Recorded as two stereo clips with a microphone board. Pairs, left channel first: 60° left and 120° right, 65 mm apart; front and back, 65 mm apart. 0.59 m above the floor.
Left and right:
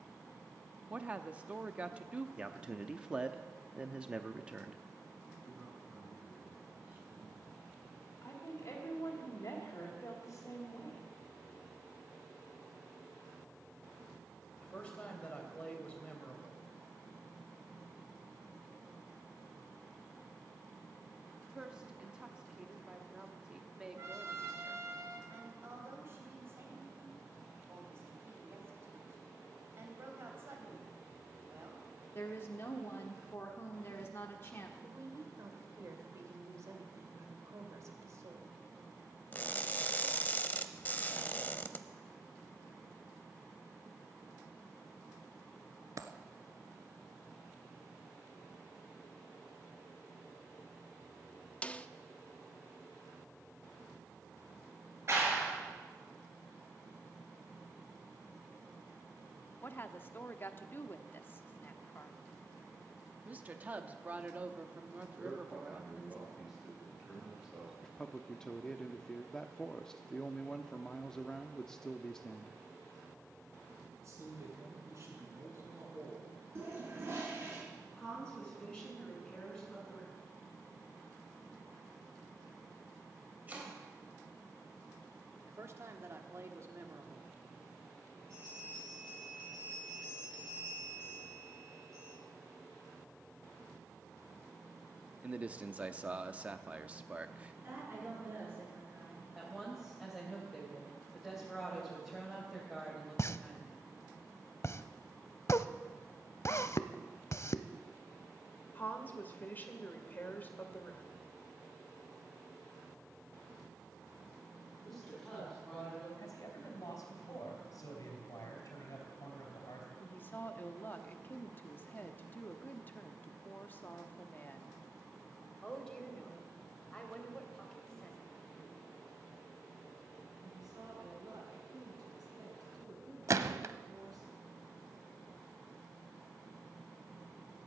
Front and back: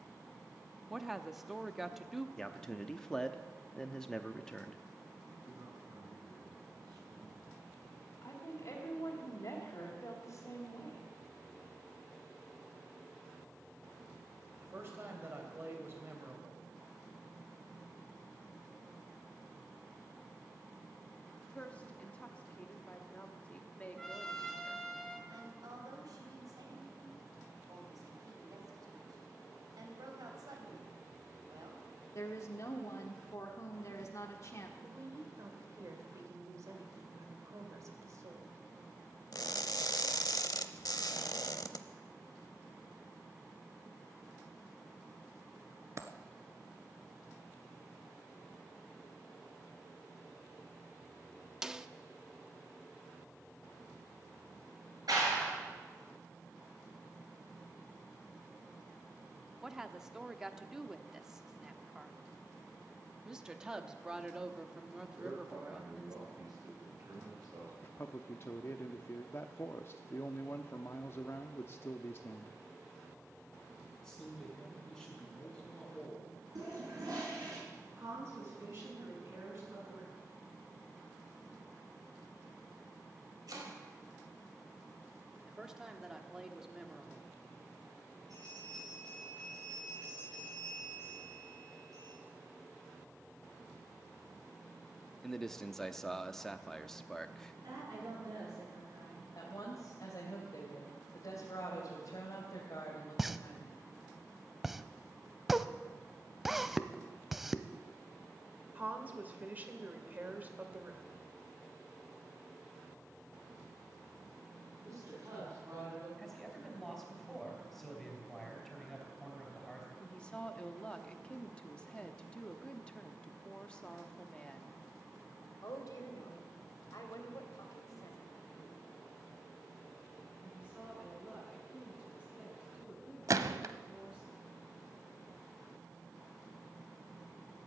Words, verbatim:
What has the story got to do? The opportunity fled and has never returned. I think everyone who met her felt the same way. The first time that I played was memorable. First intoxicated by the novelty, they ignored the teacher. And although she didn't say anything, always completely hesitated, and broke out suddenly, well, there is no one for whom there is not a chance. If we would not fear that we can lose anything by the progress of the soul. What has the story got to do with this? Snapped Carl. Mister Tubbs brought it over from North River for reference. If public utility had interfered, that forest, the only one for miles around, would still be standing. It seemed to him he should be making a hole. Hans was finishing the repairs of the river. The first time that I played was memorable. In the distance, I saw a sapphire spark. That I don't know, said Mackay. At once, as I hoped they would, the desperados were thrown off their guard and looked behind them. Hans was finishing the repairs of the river. Mister Tubbs brought it over. Has he ever been lost before? Sylvia inquired, turning up a corner of the hearth. When he saw ill luck, it came into his head to do a good turn to poor, sorrowful man. Oh dear, no. I wonder what Pocket says about him. When he saw ill luck, it came into his head to do a good turn to poor,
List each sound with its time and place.
0.9 s a woman speaking: 100° right, 0.6 m
2.4 s a man speaking: 65° right, 0.6 m
5.3 s a man speaking: 175° left, 5.5 m
8.2 s a woman speaking: 25° left, 2.5 m
14.6 s a man speaking: 130° left, 3.5 m
21.4 s a woman speaking: 50° right, 1.0 m
24.0 s a trumpet: 80° right, 1.8 m
25.3 s a woman speaking: 170° right, 3 m
32.1 s a woman speaking: 20° left, 1.3 m
34.8 s a woman speaking: 150° right, 2.5 m
39.3 s crushing: straight ahead, 0.7 m
46.0 s a dropped coin: 145° right, 1.0 m
51.6 s a snare drum: 110° left, 0.5 m
55.1 s a clap: 165° right, 6.5 m
59.6 s a woman speaking: 100° left, 0.9 m
63.2 s a woman speaking: 115° right, 1.1 m
65.2 s a man speaking: 155° left, 8.5 m
67.8 s a man speaking: 15° right, 0.7 m
73.9 s a man speaking: 85° right, 6 m
76.5 s a toilet flushing: 170° right, 8.5 m
78.0 s a woman speaking: 140° left, 8 m
83.5 s chopping: 175° left, 3.5 m
85.5 s a man speaking: 105° right, 1.6 m
88.3 s a bell: 170° right, 8 m
95.2 s a man speaking: 75° right, 0.8 m
97.6 s a woman speaking: straight behind, 9.5 m
99.3 s a woman speaking: 30° right, 3 m
103.2 s a pop: 95° left, 0.6 m
108.8 s a woman speaking: 120° left, 1.9 m
114.8 s a woman speaking: 145° left, 5 m
116.2 s a man speaking: 90° left, 3 m
120.0 s a woman speaking: 55° left, 1.0 m
125.6 s a woman speaking: 15° right, 3 m
130.4 s a woman speaking: 110° right, 6.5 m
133.3 s a gunshot: 155° right, 0.8 m